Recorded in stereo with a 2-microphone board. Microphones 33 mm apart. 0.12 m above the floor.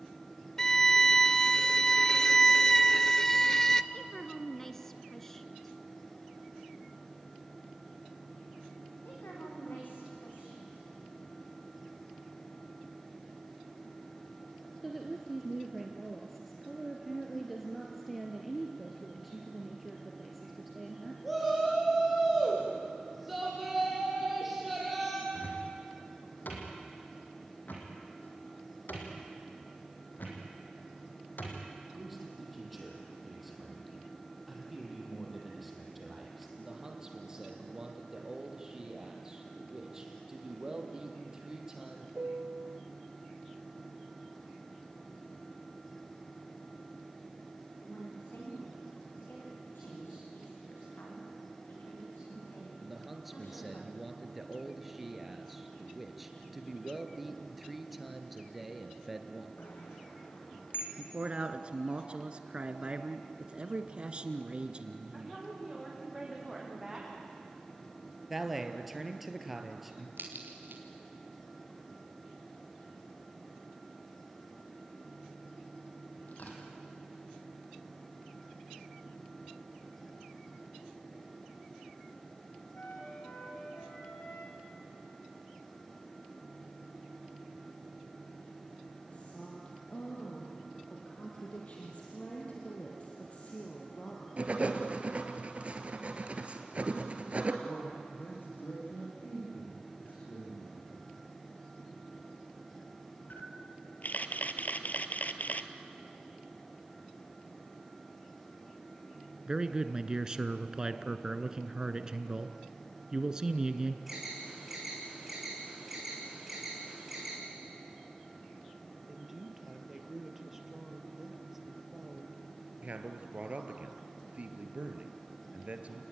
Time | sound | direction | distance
0.6 | a violin | 20° left (ahead or behind) | 0.5 m
3.9 | a woman speaking | 10° left (ahead or behind) | 1.2 m
9.0 | a woman speaking | 70° left (ahead or behind) | 7.5 m
14.8 | a woman speaking | 5° right (ahead or behind) | 1.8 m
21.2 | a shout | 5° right (ahead or behind) | 5 m
25.3 | a cupboard door | 65° left (ahead or behind) | 4 m
31.9 | a man speaking | centre (ahead or behind) | 5 m
36.6 | a man speaking | 15° right (ahead or behind) | 4.5 m
42.1 | a piano | 55° right (ahead or behind) | 0.7 m
47.8 | a woman speaking | 80° left | 9 m
52.8 | a man speaking | 5° right (ahead or behind) | 2 m
59.6 | a bicycle bell | 80° left | 4.5 m
61.0 | a man speaking | 35° right (ahead or behind) | 1.3 m
65.1 | a woman speaking | 10° right (ahead or behind) | 7.5 m
68.3 | a man speaking | centre (ahead or behind) | 2 m
70.2 | a crack | 80° right | 3.5 m
76.3 | tearing paper | 50° left (ahead or behind) | 4.5 m
82.7 | a flute | 65° left (ahead or behind) | 6.5 m
89.0 | a woman speaking | 40° left (ahead or behind) | 4 m
94.4 | writing | 40° right (ahead or behind) | 1.9 m
97.6 | a man speaking | 75° left (ahead or behind) | 6.5 m
103.3 | a camera shutter | 60° left (ahead or behind) | 1.1 m
109.5 | a man speaking | 20° right (ahead or behind) | 1.1 m
114.1 | an alarm | 5° right (ahead or behind) | 5 m
119.1 | a woman speaking | 10° right (ahead or behind) | 2.5 m
122.8 | a man speaking | 40° right (ahead or behind) | 2 m